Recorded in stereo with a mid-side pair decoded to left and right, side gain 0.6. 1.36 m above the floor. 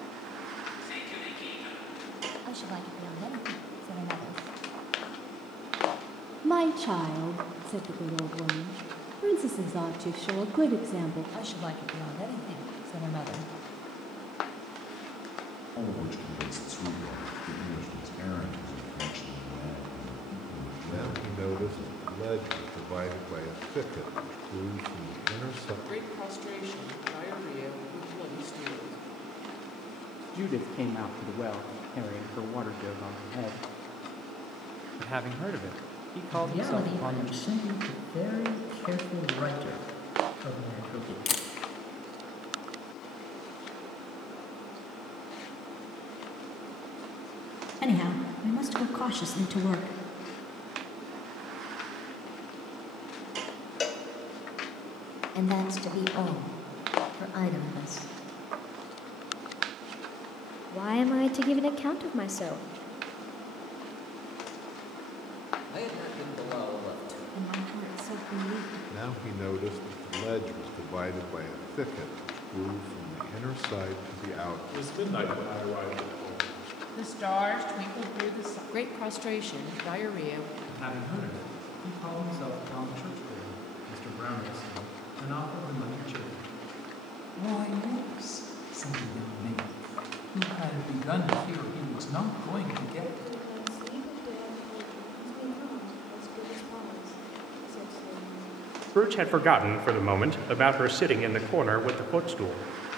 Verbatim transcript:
I should like it beyond anything, said another. My child, said the good old woman, princesses ought to show a good example. I should like it beyond anything, said another. All of which convinced Sweetwater that the Englishman's errand was a French land. Then he noticed that the ledge was provided by a thicket which grew from the inner side. Great prostration, diarrhea, with bloody stools. Judith came out to the well, carrying her water jug on her head. But having heard of it, he called himself upon the... simply a very careful writer of natural history. Anyhow, we must go cautiously to work. And that's to be all for either of us. Why am I to give an account of myself? I had not been below left. And my heart so grieved. Now he noticed that the ledge was divided by a thicket which grew from the inner side to the outer. It was midnight when I arrived at home. The stars twinkled through the sun. Great prostration, diarrhea. Having heard of it, he called himself upon the church clearer, Mister Browning's son, and offered him money cheerfully. Why, yes, said the young maid, who had begun to fear he was not going to get it. Birch had forgotten for the moment about her sitting in the corner with the footstool.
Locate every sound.
0.8 s whispering: 65° left, 1.5 m
2.5 s a woman speaking: 50° right, 1.0 m
6.4 s a woman speaking: 20° right, 0.5 m
11.3 s a woman speaking: 15° left, 0.9 m
15.8 s a man speaking: 40° left, 1.4 m
20.9 s a man speaking: 35° right, 0.7 m
25.9 s a woman speaking: 50° left, 1.3 m
30.3 s a woman speaking: 35° left, 0.6 m
35.0 s a man speaking: 10° right, 0.5 m
36.3 s a man speaking: 40° left, 1.8 m
41.3 s a camera shutter: 45° left, 0.8 m
47.8 s a woman speaking: 20° left, 1.2 m
53.8 s a cowbell: 35° left, 0.6 m
55.4 s a woman speaking: 65° left, 0.9 m
60.7 s a woman speaking: 25° left, 0.6 m
65.7 s a man speaking: 60° left, 1.6 m
67.3 s a woman speaking: 70° right, 1.2 m
68.9 s a man speaking: 20° left, 0.7 m
74.7 s a man speaking: 65° left, 1.5 m
77.0 s a woman speaking: 20° left, 1.0 m
78.7 s a woman speaking: 60° left, 0.7 m
80.7 s a man speaking: 40° left, 1.8 m
87.4 s a woman speaking: 50° left, 1.7 m
93.2 s a woman speaking: 50° left, 1.5 m
99.0 s a man speaking: 40° right, 0.6 m